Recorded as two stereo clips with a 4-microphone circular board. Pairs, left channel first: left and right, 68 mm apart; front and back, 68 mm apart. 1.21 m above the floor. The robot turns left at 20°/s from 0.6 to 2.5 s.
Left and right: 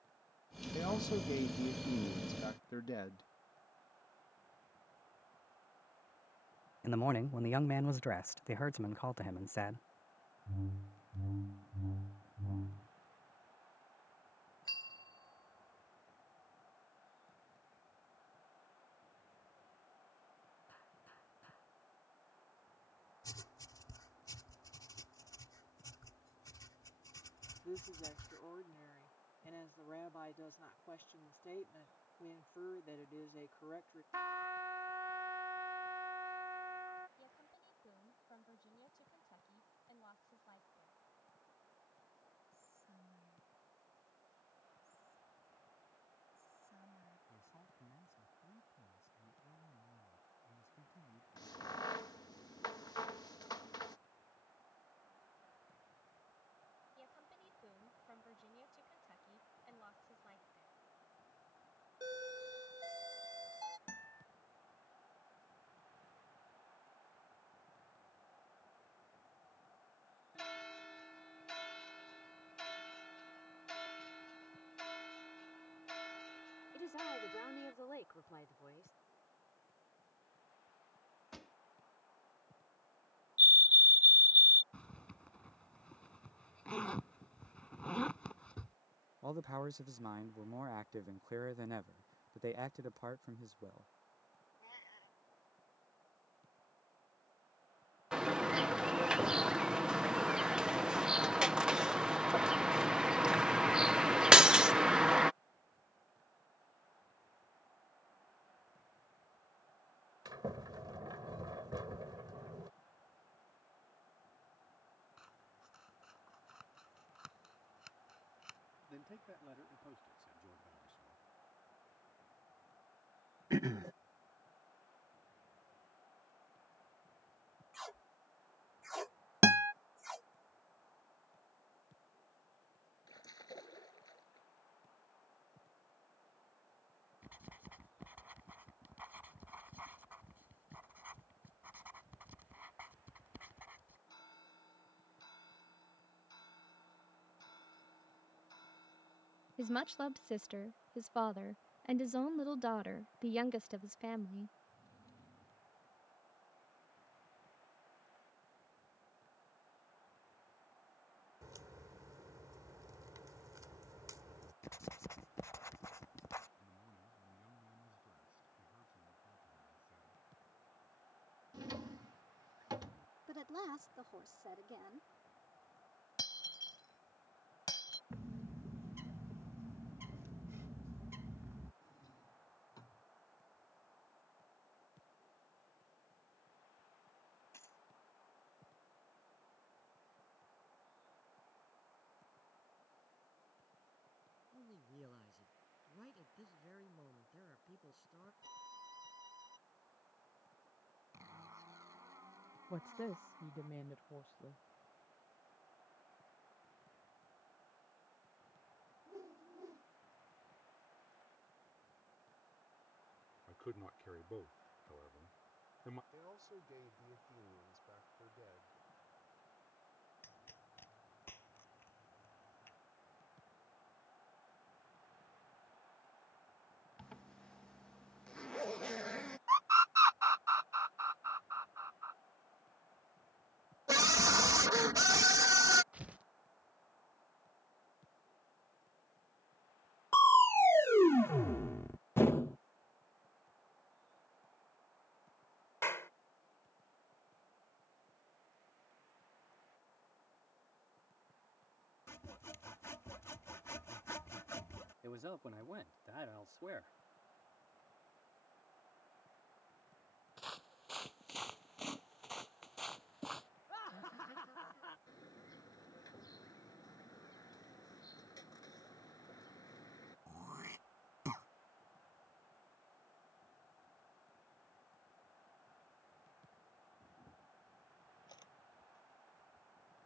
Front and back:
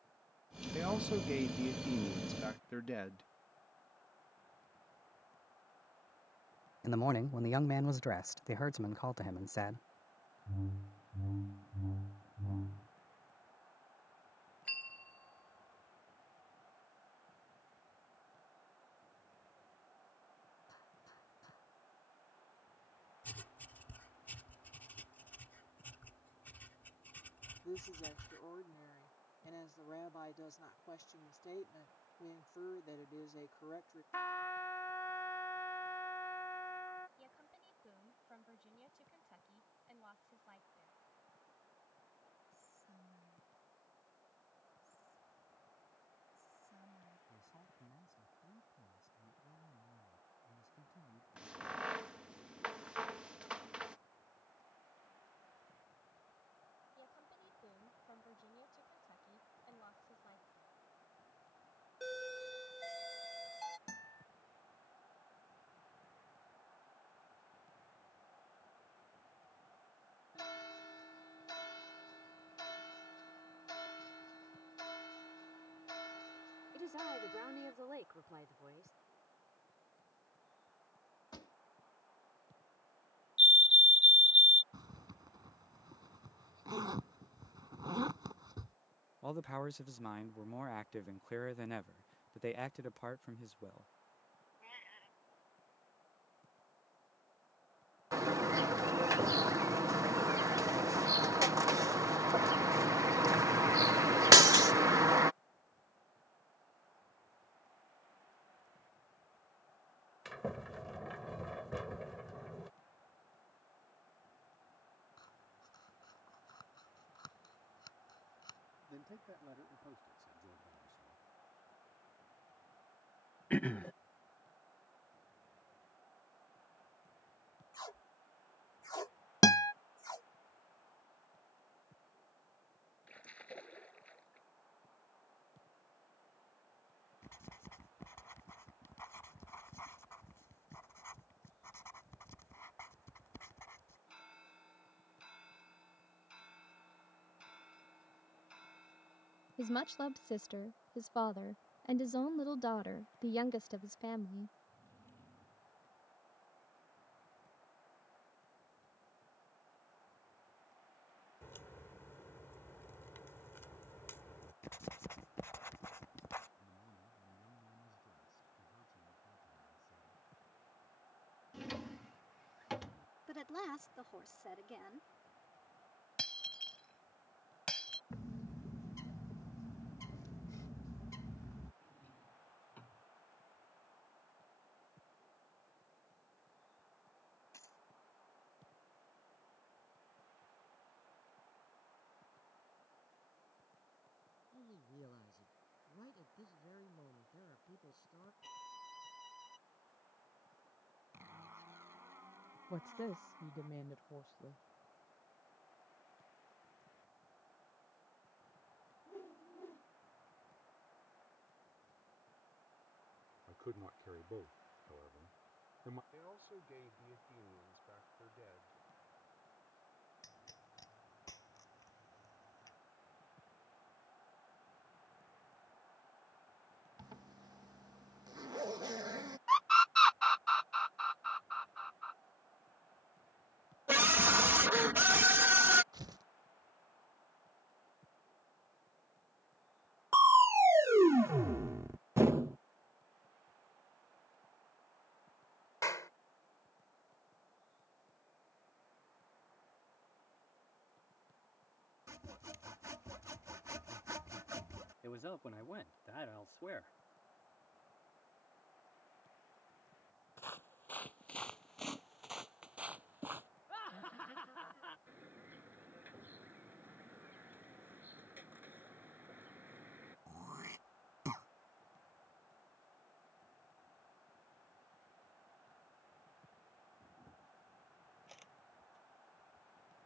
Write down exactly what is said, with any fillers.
They also gave the Athenians back their dead. In the morning, when the young man was dressed, the herdsman called to him and said, This is extraordinary, and as the rabbi does not question the statement, we infer that it is a correct report. He accompanied Boone from Virginia to Kentucky and lost his life there. Summer. Summer. The assault commenced at three points in the early morning and was continued. He accompanied Boone from Virginia to Kentucky and lost his life there. It is I, the brownie of the lake, replied the voice. All the powers of his mind were more active and clearer than ever, but they acted apart from his will. Then take that letter and post it, said George Vandersloot. His much-loved sister, his father, and his own little daughter, the youngest of his family. In the morning, when the young man was dressed, the herdsman called to him and said, But at last the horse said again, When he realizes, right at this very moment, there are people stark. What's this? He demanded hoarsely. I could not carry both, however. And my they also gave the Athenians back their dead. It was up when I went, that I'll swear.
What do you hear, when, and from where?
0.7 s a man speaking: 115° left; by 3.2 s 80° left
6.8 s a man speaking: 35° left
10.5 s a whoosh: 105° right
14.7 s a bell: 70° left
20.7 s a gunshot: 25° left
23.2 s writing: 65° left
27.6 s a woman speaking: 30° left
34.1 s a trumpet: 50° right
37.2 s a woman speaking: 100° left
42.5 s whispering: 140° right
47.3 s a man speaking: 40° left
51.4 s a crack: 105° left
57.0 s a woman speaking: straight ahead
62.0 s a doorbell: 90° right
63.9 s a guitar: 35° left
70.3 s a bell: 10° left
76.7 s a woman speaking: 140° left
81.3 s a pop: 5° left
83.4 s a fire alarm: 115° right
84.7 s a zipper: 165° left
89.2 s a man speaking: 90° right
94.6 s a cat meowing: 70° left
98.1 s a bird: 165° right
104.3 s breaking glass: 165° right
110.2 s a sliding door: 90° right
115.2 s scissors: 10° right
118.9 s a man speaking: 165° right
123.5 s throat clearing: 65° right
127.7 s tape being pulled: 5° right
129.4 s a guitar: 35° right
133.1 s a splash: 70° left
137.2 s writing: 35° right
144.1 s a bell: 105° left
149.6 s a woman speaking: 15° right
154.7 s a drawer: 55° left
161.4 s a crack: 55° right
164.6 s writing: 50° left
166.6 s a man speaking: 15° right
171.5 s a drawer: 90° right
173.3 s a woman speaking: 85° right
176.2 s breaking glass: 80° left
178.1 s a bird: 35° right
181.8 s a drawer: 65° left
187.5 s keys jangling: 45° left
194.5 s a man speaking: straight ahead
198.4 s a violin: 95° right
201.1 s a zipper: 130° right
202.7 s a woman speaking: 35° left
209.1 s a whoosh: 55° right
213.5 s a man speaking: 175° left
216.1 s a man speaking: 120° right
220.2 s a pop: 35° left
227.0 s a zipper: 170° left
229.5 s a scream: 75° right
233.9 s a scream: 120° right
235.9 s tearing paper: 160° right
240.1 s crushing: 140° left
245.8 s a clap: 40° left
252.1 s sawing: 140° left
255.0 s a man speaking: 50° right
260.4 s footsteps: straight ahead; by 263.5 s 175° left
263.7 s laughter: 60° left
265.1 s a bird: 120° left
270.3 s throat clearing: 135° right
277.0 s a camera shutter: 95° left